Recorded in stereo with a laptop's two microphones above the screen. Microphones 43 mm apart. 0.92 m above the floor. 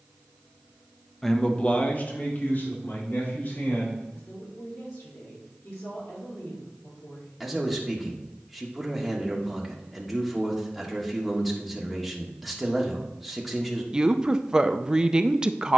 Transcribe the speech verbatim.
I am obliged to make use of my nephew's hand. As though it were yesterday, he saw Evelina before him. As I was speaking, she put her hand in her pocket and drew forth, after a few moments' consideration, a stiletto six inches. You prefer reading to copying?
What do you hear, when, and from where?
1.2 s a man speaking: 5° left (ahead or behind), 0.7 m; by 4.0 s 55° left (ahead or behind), 4 m
4.1 s a woman speaking: 75° left (ahead or behind), 3.5 m
7.4 s a man speaking: centre (ahead or behind), 1.3 m
13.9 s a woman speaking: 20° right (ahead or behind), 0.5 m